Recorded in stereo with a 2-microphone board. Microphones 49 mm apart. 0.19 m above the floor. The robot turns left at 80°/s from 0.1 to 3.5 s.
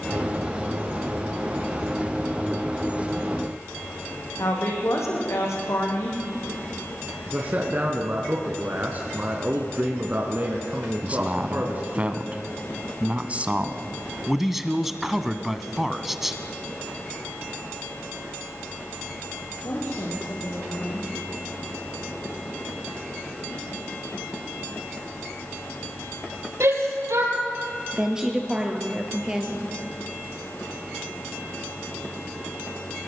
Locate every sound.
4.4 s a woman speaking: 75° left (ahead or behind), 7.5 m
7.3 s a man speaking: 40° right (ahead or behind), 2.5 m
11.0 s a man speaking: 30° right (ahead or behind), 1.5 m
14.3 s a man speaking: 5° right (ahead or behind), 1.2 m
19.6 s a woman speaking: 70° left (ahead or behind), 5 m
26.6 s a shout: 70° right (ahead or behind), 5 m
27.9 s a woman speaking: 10° right (ahead or behind), 3.5 m